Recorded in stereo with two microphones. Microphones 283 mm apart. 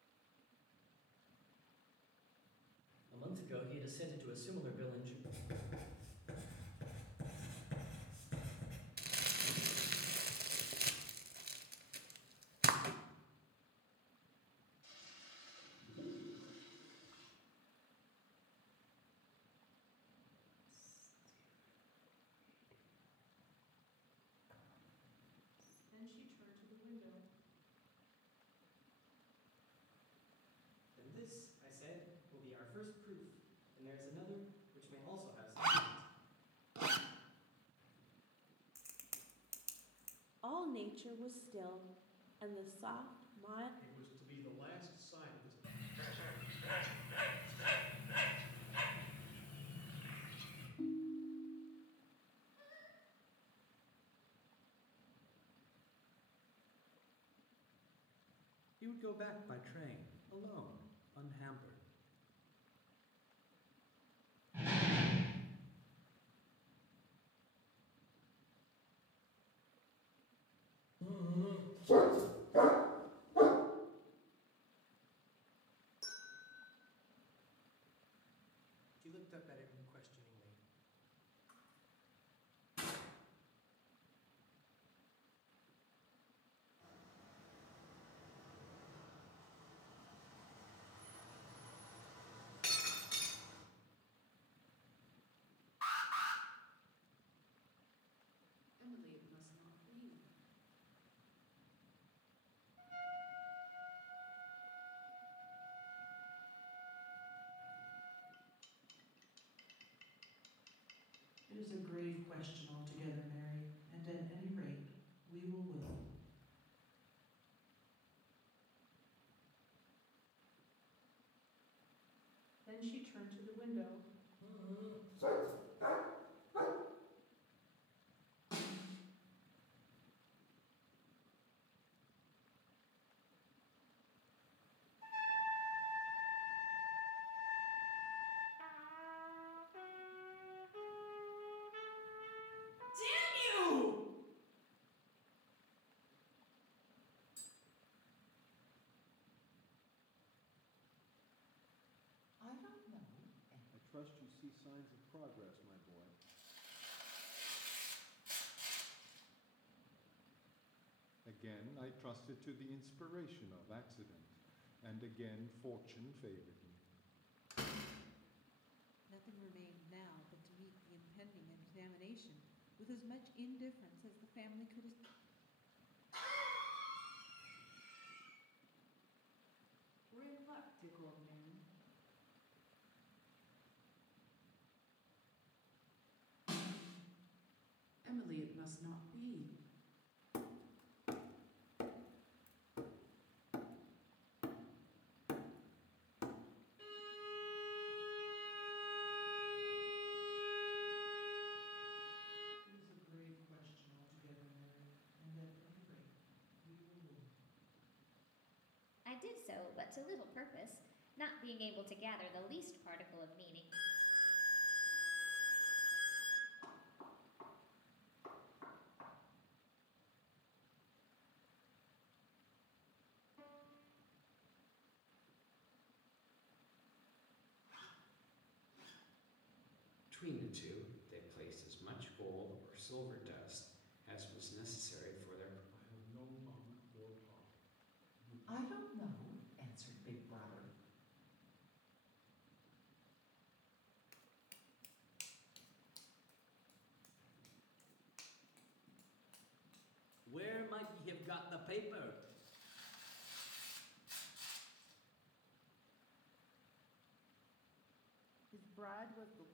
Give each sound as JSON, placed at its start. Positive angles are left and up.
{"t": 3.1, "sound": "a man speaking", "side_deg": -45, "distance_m": 2.0}
{"t": 5.2, "sound": "writing", "side_deg": 50, "distance_m": 3.5}
{"t": 9.0, "sound": "crumpling", "side_deg": -35, "distance_m": 0.6}
{"t": 14.8, "sound": "a toilet flushing", "side_deg": 70, "distance_m": 4.0}
{"t": 20.7, "sound": "whispering", "side_deg": 25, "distance_m": 1.8}
{"t": 25.9, "sound": "a woman speaking", "side_deg": -50, "distance_m": 2.5}
{"t": 31.0, "sound": "a man speaking", "side_deg": -25, "distance_m": 5.0}
{"t": 35.6, "sound": "a zipper", "side_deg": -85, "distance_m": 0.5}
{"t": 38.8, "sound": "a crack", "side_deg": -10, "distance_m": 0.8}
{"t": 40.4, "sound": "a woman speaking", "side_deg": -20, "distance_m": 0.7}
{"t": 43.8, "sound": "a man speaking", "side_deg": 50, "distance_m": 2.5}
{"t": 45.6, "sound": "a bird", "side_deg": 70, "distance_m": 1.7}
{"t": 50.8, "sound": "a ringtone", "side_deg": 20, "distance_m": 0.8}
{"t": 52.6, "sound": "singing", "side_deg": 85, "distance_m": 2.5}
{"t": 58.8, "sound": "a man speaking", "side_deg": 45, "distance_m": 0.9}
{"t": 64.5, "sound": "a door slam", "side_deg": -10, "distance_m": 2.5}
{"t": 71.0, "sound": "a dog barking", "side_deg": 50, "distance_m": 2.5}
{"t": 76.0, "sound": "a bell", "side_deg": 10, "distance_m": 3.5}
{"t": 79.0, "sound": "a man speaking", "side_deg": 0, "distance_m": 1.6}
{"t": 81.5, "sound": "crushing", "side_deg": 70, "distance_m": 3.0}
{"t": 86.8, "sound": "a squeak", "side_deg": 10, "distance_m": 3.0}
{"t": 92.6, "sound": "breaking glass", "side_deg": 65, "distance_m": 3.0}
{"t": 95.8, "sound": "an alarm", "side_deg": 60, "distance_m": 3.0}
{"t": 98.8, "sound": "a woman speaking", "side_deg": -60, "distance_m": 1.7}
{"t": 102.8, "sound": "a trumpet", "side_deg": -25, "distance_m": 0.9}
{"t": 108.3, "sound": "cutlery clinking", "side_deg": 60, "distance_m": 1.0}
{"t": 111.5, "sound": "a woman speaking", "side_deg": 0, "distance_m": 4.5}
{"t": 115.8, "sound": "a thud", "side_deg": -10, "distance_m": 4.5}
{"t": 122.7, "sound": "a woman speaking", "side_deg": -5, "distance_m": 3.0}
{"t": 124.4, "sound": "a dog barking", "side_deg": 80, "distance_m": 2.0}
{"t": 128.5, "sound": "a snare drum", "side_deg": 15, "distance_m": 4.0}
{"t": 135.0, "sound": "a trumpet", "side_deg": 75, "distance_m": 4.5}
{"t": 138.6, "sound": "a trumpet", "side_deg": -25, "distance_m": 0.9}
{"t": 142.9, "sound": "a shout", "side_deg": 55, "distance_m": 1.4}
{"t": 147.4, "sound": "tapping", "side_deg": -40, "distance_m": 5.0}
{"t": 152.4, "sound": "a woman speaking", "side_deg": 45, "distance_m": 2.5}
{"t": 153.7, "sound": "a man speaking", "side_deg": -20, "distance_m": 0.7}
{"t": 156.2, "sound": "tearing paper", "side_deg": -30, "distance_m": 1.3}
{"t": 161.2, "sound": "a man speaking", "side_deg": 0, "distance_m": 0.6}
{"t": 167.5, "sound": "a door slam", "side_deg": 60, "distance_m": 0.9}
{"t": 169.1, "sound": "a woman speaking", "side_deg": 30, "distance_m": 0.6}
{"t": 175.0, "sound": "a cough", "side_deg": 30, "distance_m": 3.5}
{"t": 180.1, "sound": "a woman speaking", "side_deg": 70, "distance_m": 2.5}
{"t": 186.5, "sound": "a snare drum", "side_deg": 70, "distance_m": 3.0}
{"t": 188.0, "sound": "a woman speaking", "side_deg": -40, "distance_m": 1.4}
{"t": 190.3, "sound": "hammering", "side_deg": 70, "distance_m": 0.7}
{"t": 196.8, "sound": "a violin", "side_deg": 35, "distance_m": 2.5}
{"t": 202.7, "sound": "a woman speaking", "side_deg": -25, "distance_m": 5.0}
{"t": 209.1, "sound": "a woman speaking", "side_deg": 25, "distance_m": 0.7}
{"t": 213.7, "sound": "a violin", "side_deg": -15, "distance_m": 0.8}
{"t": 216.6, "sound": "knocking", "side_deg": 65, "distance_m": 4.0}
{"t": 223.4, "sound": "a piano", "side_deg": -10, "distance_m": 1.6}
{"t": 227.6, "sound": "a zipper", "side_deg": 35, "distance_m": 2.5}
{"t": 230.1, "sound": "a man speaking", "side_deg": 45, "distance_m": 1.6}
{"t": 235.7, "sound": "a man speaking", "side_deg": 0, "distance_m": 2.0}
{"t": 238.5, "sound": "a woman speaking", "side_deg": 45, "distance_m": 2.5}
{"t": 244.1, "sound": "footsteps", "side_deg": 45, "distance_m": 0.7}
{"t": 250.3, "sound": "a man speaking", "side_deg": 50, "distance_m": 1.0}
{"t": 252.2, "sound": "tearing paper", "side_deg": 50, "distance_m": 1.5}
{"t": 258.5, "sound": "a woman speaking", "side_deg": 5, "distance_m": 0.6}